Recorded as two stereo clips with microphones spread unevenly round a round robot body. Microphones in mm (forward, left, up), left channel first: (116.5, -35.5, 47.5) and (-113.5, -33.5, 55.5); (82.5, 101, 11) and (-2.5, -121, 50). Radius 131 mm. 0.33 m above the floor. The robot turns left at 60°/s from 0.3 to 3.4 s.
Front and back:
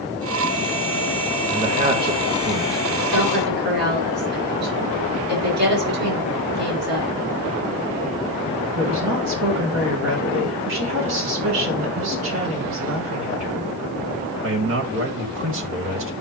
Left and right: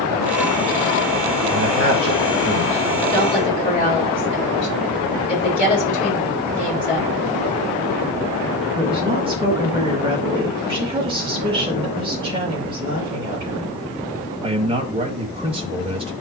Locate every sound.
1.5 s a man speaking: 115° right, 1.5 m; by 3.0 s 155° left, 1.5 m
3.1 s a woman speaking: 150° left, 5.5 m; by 7.1 s 130° left, 5.5 m
8.8 s a woman speaking: 175° left, 4.5 m
14.4 s a man speaking: 175° left, 1.8 m